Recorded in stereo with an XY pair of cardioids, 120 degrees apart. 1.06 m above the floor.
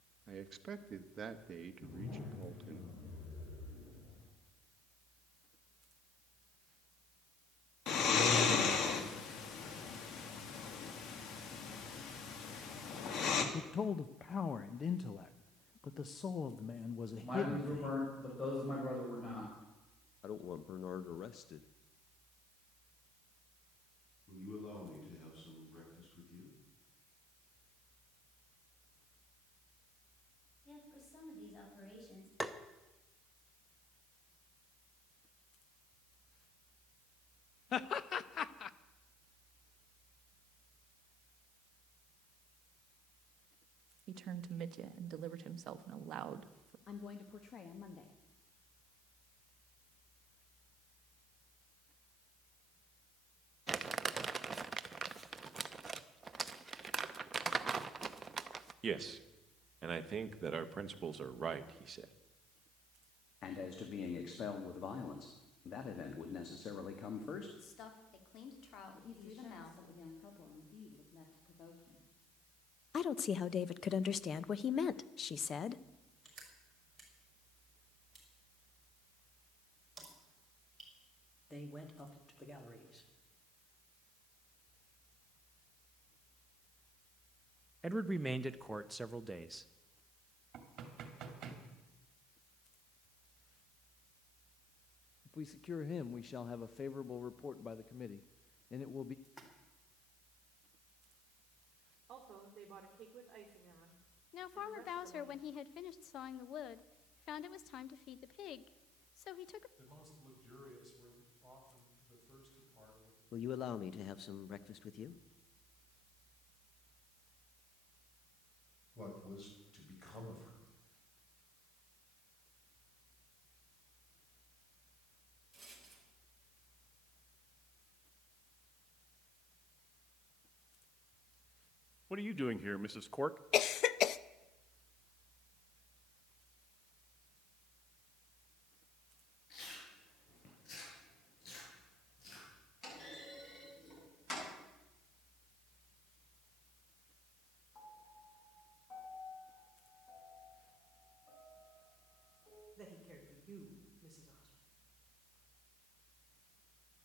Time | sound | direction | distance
0.3 | a man speaking | 35° right | 1.3 m
1.8 | a zipper | 70° left | 5 m
7.9 | snoring | 65° left | 1.9 m
13.5 | a man speaking | 40° left | 0.6 m
17.2 | a man speaking | 25° left | 4.5 m
20.2 | a man speaking | 55° left | 0.6 m
24.3 | a man speaking | 40° left | 8.5 m
30.6 | a woman speaking | 35° left | 7 m
32.4 | tapping | straight ahead | 1.0 m
37.7 | laughter | 50° left | 0.8 m
44.1 | a woman speaking | 60° right | 1.0 m
46.9 | a woman speaking | 45° left | 1.2 m
53.7 | crumpling | 25° right | 0.8 m
58.8 | a man speaking | 35° right | 1.1 m
63.4 | a man speaking | 55° left | 1.5 m
67.6 | a woman speaking | 60° left | 2.5 m
68.9 | a woman speaking | 50° left | 2 m
72.9 | a woman speaking | 45° left | 0.7 m
76.2 | crushing | straight ahead | 6 m
81.5 | a man speaking | 20° left | 2.5 m
87.8 | a man speaking | 10° right | 0.7 m
90.5 | knocking | 55° right | 2.5 m
95.2 | a man speaking | 35° left | 0.5 m
99.2 | a splash | straight ahead | 3 m
102.1 | a woman speaking | 45° right | 2.5 m
104.3 | a woman speaking | 60° left | 0.6 m
109.8 | a man speaking | 25° left | 6 m
113.3 | a man speaking | 55° left | 0.7 m
119.0 | a man speaking | 35° left | 6 m
125.5 | a rattle | 10° right | 3.5 m
132.1 | a man speaking | straight ahead | 0.6 m
133.5 | a cough | 65° left | 0.6 m
139.5 | chewing | 55° left | 7 m
142.8 | a clunk | 30° left | 9.5 m
147.8 | a piano | 35° left | 5 m
152.8 | a woman speaking | 10° right | 4.5 m